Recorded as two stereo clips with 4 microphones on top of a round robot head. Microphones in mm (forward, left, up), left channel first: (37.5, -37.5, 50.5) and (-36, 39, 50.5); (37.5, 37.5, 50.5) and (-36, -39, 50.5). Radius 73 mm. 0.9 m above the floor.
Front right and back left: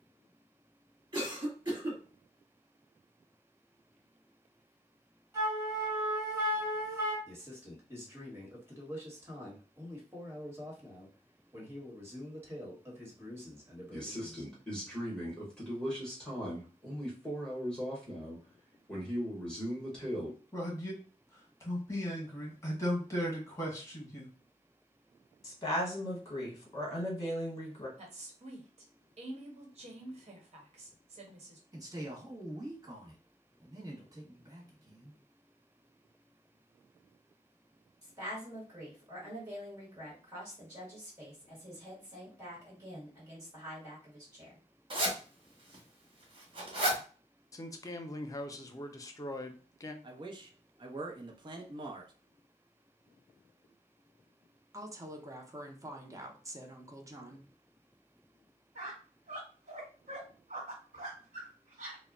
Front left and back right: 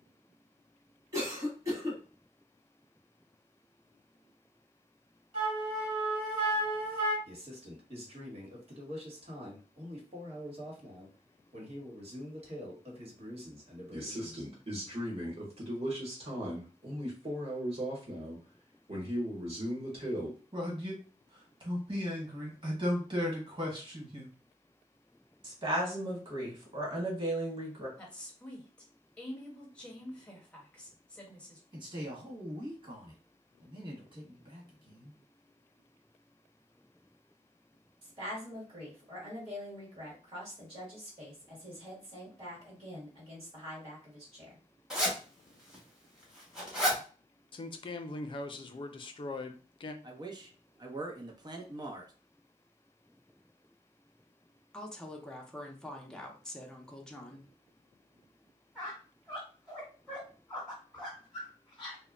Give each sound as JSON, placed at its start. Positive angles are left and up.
{"t": 1.1, "sound": "a cough", "azimuth_deg": 175, "distance_m": 1.5}
{"t": 5.3, "sound": "a flute", "azimuth_deg": -165, "distance_m": 1.6}
{"t": 7.3, "sound": "a man speaking", "azimuth_deg": -160, "distance_m": 1.2}
{"t": 13.9, "sound": "a man speaking", "azimuth_deg": -130, "distance_m": 1.1}
{"t": 20.5, "sound": "a man speaking", "azimuth_deg": -105, "distance_m": 1.3}
{"t": 25.4, "sound": "a woman speaking", "azimuth_deg": -100, "distance_m": 1.1}
{"t": 28.0, "sound": "a woman speaking", "azimuth_deg": 125, "distance_m": 1.1}
{"t": 31.7, "sound": "a man speaking", "azimuth_deg": -170, "distance_m": 1.6}
{"t": 38.0, "sound": "a woman speaking", "azimuth_deg": -175, "distance_m": 1.5}
{"t": 44.9, "sound": "a zipper", "azimuth_deg": 140, "distance_m": 1.4}
{"t": 47.5, "sound": "a man speaking", "azimuth_deg": 10, "distance_m": 0.5}
{"t": 50.0, "sound": "a man speaking", "azimuth_deg": 175, "distance_m": 0.7}
{"t": 54.7, "sound": "a woman speaking", "azimuth_deg": 125, "distance_m": 0.7}
{"t": 58.8, "sound": "a squeak", "azimuth_deg": 145, "distance_m": 1.3}